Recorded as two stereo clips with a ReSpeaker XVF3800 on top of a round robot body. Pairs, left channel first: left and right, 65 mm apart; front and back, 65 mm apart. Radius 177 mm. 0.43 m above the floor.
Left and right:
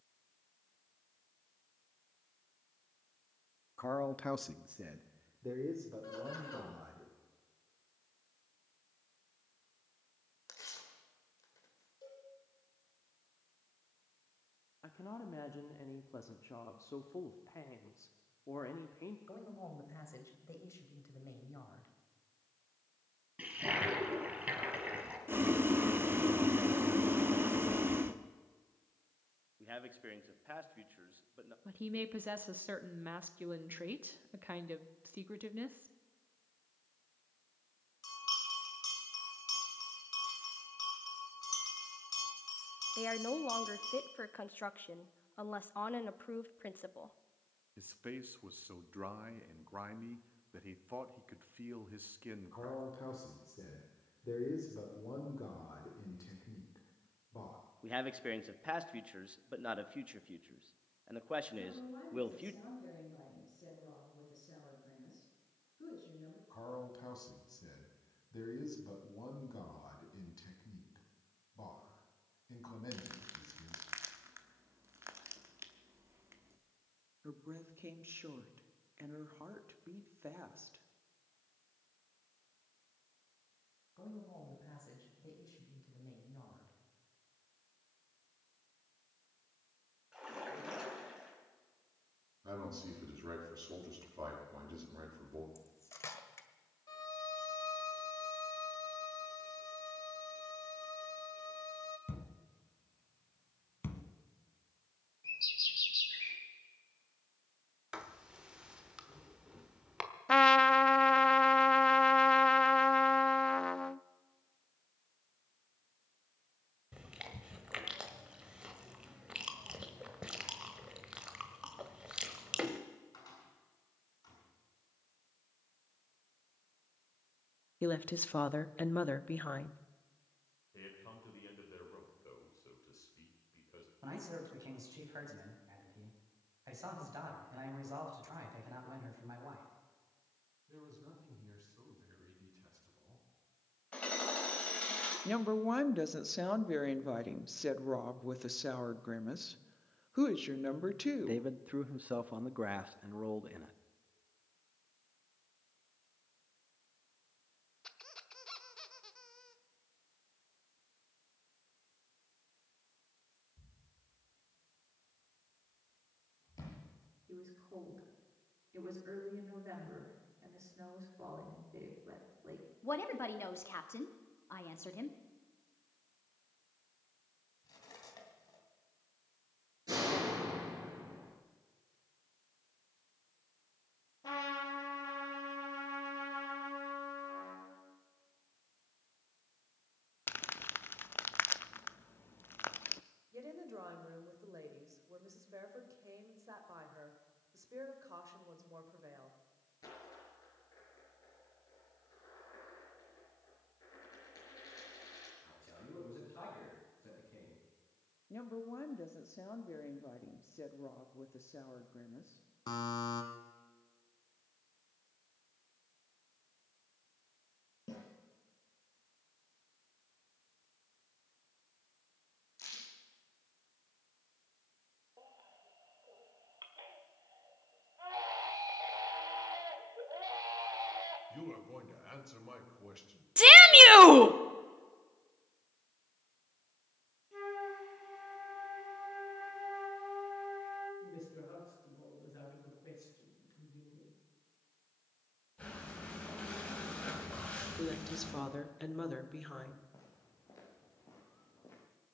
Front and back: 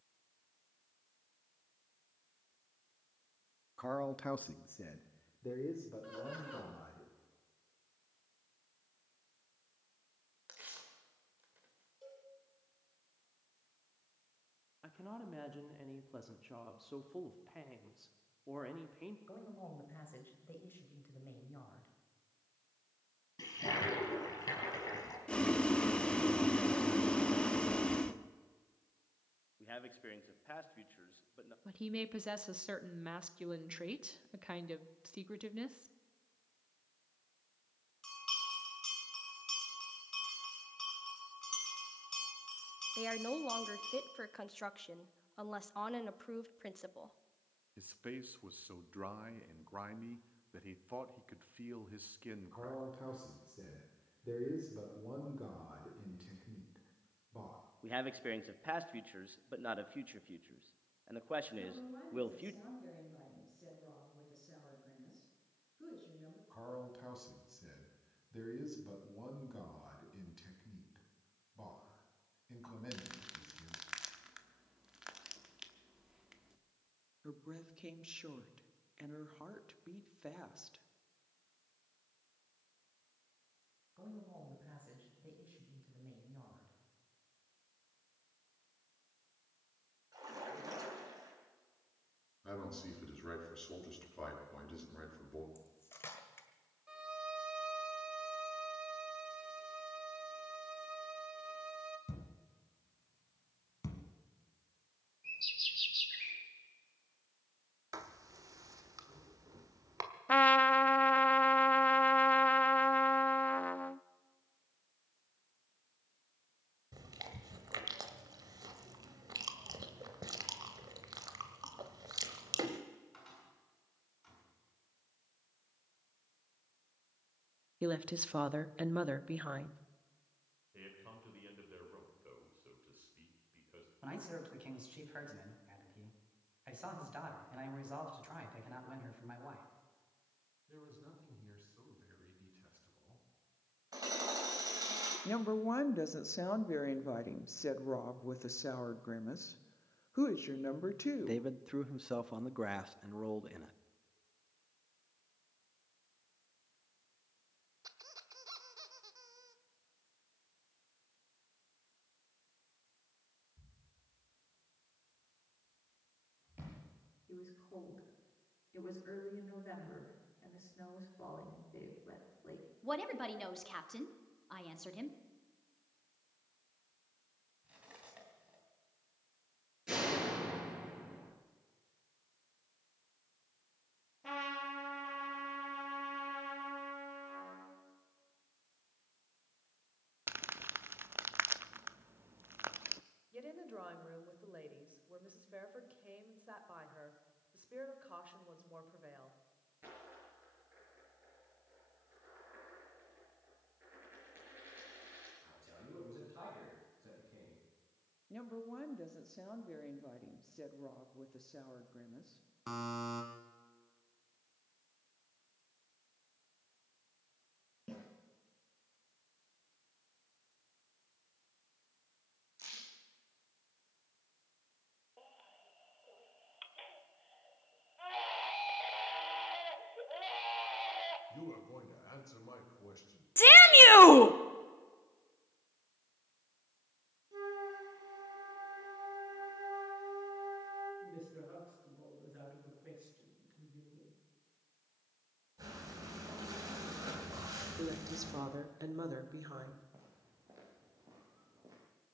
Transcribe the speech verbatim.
Karl Tausig said, "There is but one God." I cannot imagine any pleasant job so full of pangs, or any pain. Going along the passage, they issued into the main yard. We have experience of past futures, but no. But he may possess a certain masculine trait, a kind of secretiveness. They are no longer fit for construction unless on an approved principle. His face was so dry and grimy that he thought he could feel his skin crack. Karl Tausig said, "There is but one God in technique, Bach." We have experience of past futures, but not of future futures. And the question is, will future... Sound very inviting, said Rob with a sour grimace. Who is your number? Karl Tausig said, "There is but one God in technique, Bach." Inclemente is his. Her breath came short, and her heart beat fast. Going along the passage, they issued into the main yard. I don't see if it is right for soldiers to fight, why it isn't right for both. He left his father and mother behind. They had come to the end of their rope, though, so to speak, because... When I served the king's chief herdsman, added he, I saw his daughter, and I am resolved to try if I cannot win her for my wife. There was nothing here so very detestable. Number one doesn't sound very inviting, said Rob with a sour grimace. Who is your number two? David threw himself on the grass and rolled in it. It was cold. It was early in November, and the snow was falling in big, wet flakes. What everybody knows, Captain, I answered him. Yet in the drawing-room with the ladies, where Missus Fairford came and sat by her, the spirit of caution once more prevailed. I tell you, it was a tiger, said the king. Number one doesn't sound very inviting, said Rob with a sour grimace. You are going to answer my question. Damn you! Mister Huxtable was out of the question, presuming. He left his father and mother behind.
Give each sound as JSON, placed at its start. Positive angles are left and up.
{"t": 3.8, "sound": "a man speaking", "azimuth_deg": 100, "distance_m": 0.9}
{"t": 6.0, "sound": "laughter", "azimuth_deg": 105, "distance_m": 7.5}
{"t": 10.5, "sound": "tearing paper", "azimuth_deg": 120, "distance_m": 2.5}
{"t": 12.0, "sound": "a cowbell", "azimuth_deg": 90, "distance_m": 10.0}
{"t": 14.8, "sound": "a woman speaking", "azimuth_deg": 90, "distance_m": 1.1}
{"t": 19.3, "sound": "a man speaking", "azimuth_deg": 55, "distance_m": 3.0}
{"t": 23.4, "sound": "a toilet flushing", "azimuth_deg": -20, "distance_m": 4.5}
{"t": 25.3, "sound": "boiling", "azimuth_deg": -65, "distance_m": 1.2}
{"t": 29.6, "sound": "a man speaking", "azimuth_deg": -45, "distance_m": 1.3}
{"t": 31.6, "sound": "a woman speaking", "azimuth_deg": -115, "distance_m": 0.9}
{"t": 38.0, "sound": "a bell", "azimuth_deg": 80, "distance_m": 7.0}
{"t": 43.0, "sound": "a woman speaking", "azimuth_deg": 80, "distance_m": 0.8}
{"t": 47.8, "sound": "a man speaking", "azimuth_deg": -130, "distance_m": 0.9}
{"t": 52.5, "sound": "a man speaking", "azimuth_deg": 110, "distance_m": 2.0}
{"t": 57.8, "sound": "a man speaking", "azimuth_deg": -140, "distance_m": 0.8}
{"t": 61.5, "sound": "a woman speaking", "azimuth_deg": 85, "distance_m": 8.5}
{"t": 66.5, "sound": "a man speaking", "azimuth_deg": 95, "distance_m": 3.0}
{"t": 72.9, "sound": "crumpling", "azimuth_deg": -105, "distance_m": 1.5}
{"t": 77.2, "sound": "a woman speaking", "azimuth_deg": -105, "distance_m": 1.5}
{"t": 84.0, "sound": "a man speaking", "azimuth_deg": 115, "distance_m": 4.0}
{"t": 90.1, "sound": "a splash", "azimuth_deg": -165, "distance_m": 4.5}
{"t": 92.4, "sound": "a man speaking", "azimuth_deg": -85, "distance_m": 6.0}
{"t": 95.5, "sound": "cutlery clinking", "azimuth_deg": 50, "distance_m": 1.6}
{"t": 96.9, "sound": "a violin", "azimuth_deg": 105, "distance_m": 1.0}
{"t": 102.1, "sound": "a thud", "azimuth_deg": 35, "distance_m": 1.3}
{"t": 105.2, "sound": "a bird", "azimuth_deg": 85, "distance_m": 3.0}
{"t": 107.9, "sound": "writing", "azimuth_deg": -165, "distance_m": 1.5}
{"t": 110.3, "sound": "a trumpet", "azimuth_deg": 25, "distance_m": 0.6}
{"t": 116.9, "sound": "chewing", "azimuth_deg": -165, "distance_m": 1.2}
{"t": 123.1, "sound": "a cupboard door", "azimuth_deg": 85, "distance_m": 7.5}
{"t": 127.8, "sound": "a woman speaking", "azimuth_deg": 125, "distance_m": 0.8}
{"t": 130.7, "sound": "a man speaking", "azimuth_deg": 120, "distance_m": 3.0}
{"t": 134.0, "sound": "a man speaking", "azimuth_deg": -110, "distance_m": 4.0}
{"t": 140.7, "sound": "a man speaking", "azimuth_deg": -120, "distance_m": 7.0}
{"t": 143.9, "sound": "hammering", "azimuth_deg": 165, "distance_m": 3.5}
{"t": 145.2, "sound": "a woman speaking", "azimuth_deg": 0, "distance_m": 1.0}
{"t": 151.2, "sound": "a man speaking", "azimuth_deg": -115, "distance_m": 0.8}
{"t": 157.8, "sound": "a squeak", "azimuth_deg": 170, "distance_m": 0.9}
{"t": 163.6, "sound": "a thud", "azimuth_deg": 120, "distance_m": 7.0}
{"t": 167.3, "sound": "a woman speaking", "azimuth_deg": -45, "distance_m": 6.5}
{"t": 172.8, "sound": "a woman speaking", "azimuth_deg": 80, "distance_m": 1.6}
{"t": 177.6, "sound": "cutlery clinking", "azimuth_deg": 110, "distance_m": 3.0}
{"t": 179.9, "sound": "a door slam", "azimuth_deg": -105, "distance_m": 6.5}
{"t": 184.2, "sound": "a trumpet", "azimuth_deg": 85, "distance_m": 4.0}
{"t": 190.3, "sound": "crumpling", "azimuth_deg": 135, "distance_m": 0.5}
{"t": 193.3, "sound": "a woman speaking", "azimuth_deg": -115, "distance_m": 2.5}
{"t": 199.8, "sound": "a dropped coin", "azimuth_deg": 120, "distance_m": 5.5}
{"t": 205.4, "sound": "a man speaking", "azimuth_deg": 130, "distance_m": 8.5}
{"t": 208.3, "sound": "a woman speaking", "azimuth_deg": 80, "distance_m": 1.2}
{"t": 212.7, "sound": "a buzzer", "azimuth_deg": 90, "distance_m": 1.7}
{"t": 217.9, "sound": "a snare drum", "azimuth_deg": 75, "distance_m": 6.5}
{"t": 222.6, "sound": "a crack", "azimuth_deg": 130, "distance_m": 7.5}
{"t": 225.2, "sound": "a baby crying", "azimuth_deg": -90, "distance_m": 1.6}
{"t": 231.3, "sound": "a man speaking", "azimuth_deg": -5, "distance_m": 3.0}
{"t": 233.4, "sound": "a shout", "azimuth_deg": -25, "distance_m": 0.9}
{"t": 237.3, "sound": "a flute", "azimuth_deg": -175, "distance_m": 1.9}
{"t": 241.0, "sound": "a woman speaking", "azimuth_deg": 110, "distance_m": 9.5}
{"t": 245.6, "sound": "breathing", "azimuth_deg": 160, "distance_m": 4.0}
{"t": 247.8, "sound": "a woman speaking", "azimuth_deg": 180, "distance_m": 1.7}
{"t": 249.9, "sound": "footsteps", "azimuth_deg": 125, "distance_m": 6.0}